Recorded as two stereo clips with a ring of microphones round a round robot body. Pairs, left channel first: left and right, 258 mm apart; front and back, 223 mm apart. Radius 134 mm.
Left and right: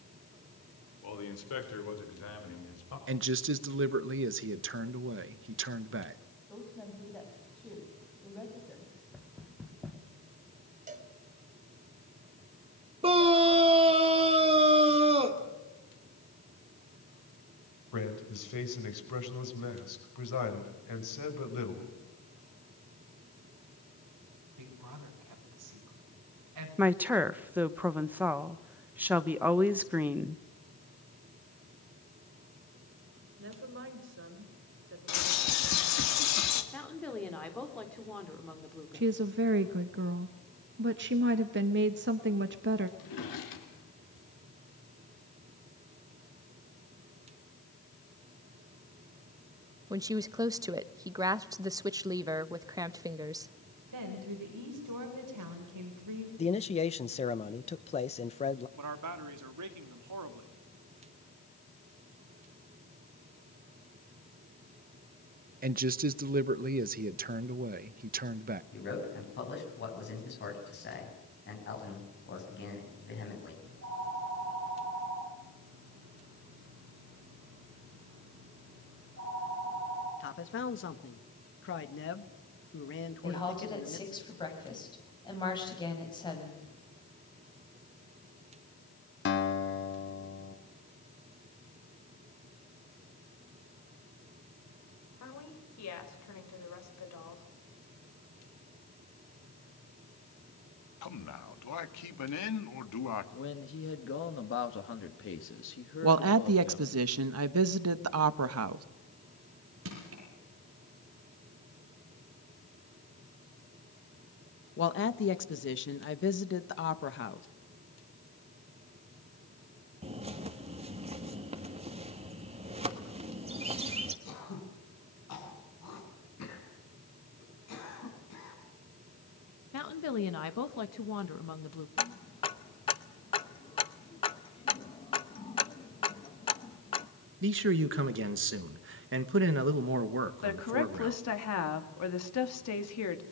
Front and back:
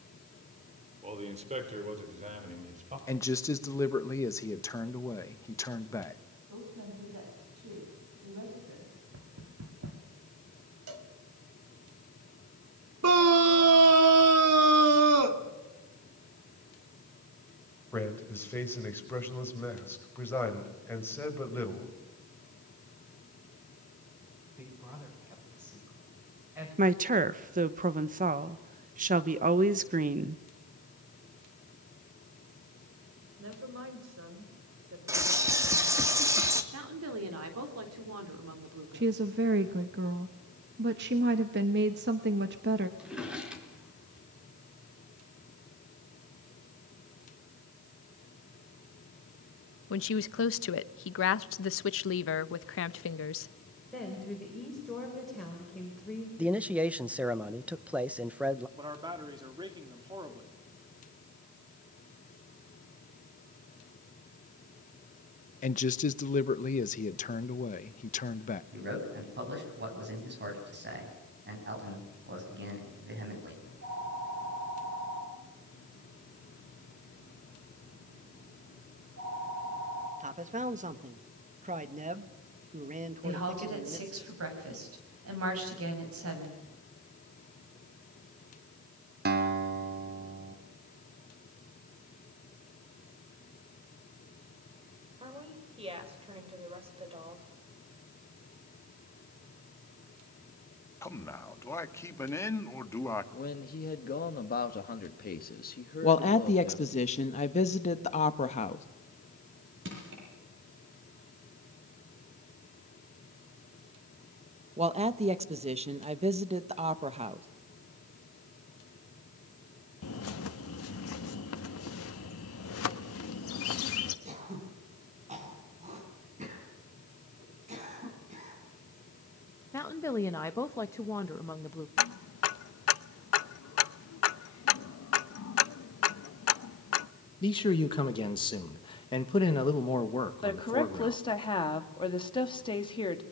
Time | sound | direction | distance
1.0 | a man speaking | 120° left | 4 m
3.1 | a man speaking | 75° right | 1.0 m
6.5 | a woman speaking | 175° left | 5 m
9.1 | knocking | straight behind | 2.5 m
10.9 | a cowbell | 150° right | 1.5 m
13.0 | a scream | 160° right | 2.5 m
17.9 | a man speaking | 80° left | 5 m
24.6 | a woman speaking | 100° right | 5.5 m
26.8 | a woman speaking | 170° right | 0.9 m
33.4 | a woman speaking | 135° right | 3.5 m
35.1 | a bird | 105° left | 2.5 m
36.7 | a woman speaking | 175° left | 3.5 m
38.9 | a woman speaking | 135° right | 1.0 m
43.0 | a drawer | 95° left | 4 m
49.9 | a woman speaking | 15° right | 0.9 m
53.9 | a woman speaking | 90° right | 4.5 m
56.4 | a man speaking | 105° left | 0.9 m
58.8 | a man speaking | 105° right | 2 m
65.6 | a man speaking | 45° right | 0.7 m
68.7 | a man speaking | 140° left | 7.5 m
73.6 | a phone ringing | 125° right | 8 m
80.2 | a man speaking | 125° left | 1.6 m
83.2 | a woman speaking | 165° left | 6 m
89.2 | a guitar | 135° left | 2 m
95.2 | a woman speaking | 115° left | 5.5 m
101.0 | a man speaking | 80° left | 1.9 m
103.3 | a man speaking | 50° left | 1.5 m
106.0 | a woman speaking | 60° right | 1.0 m
109.8 | crushing | 130° right | 8.5 m
114.8 | a woman speaking | 125° left | 1.2 m
120.0 | a bird | 25° right | 1.4 m
124.2 | throat clearing | 120° left | 6 m
129.7 | a woman speaking | 75° left | 1.1 m
132.0 | ticking | 20° left | 0.6 m
137.4 | a man speaking | 65° right | 1.2 m
140.4 | a woman speaking | 70° left | 2.5 m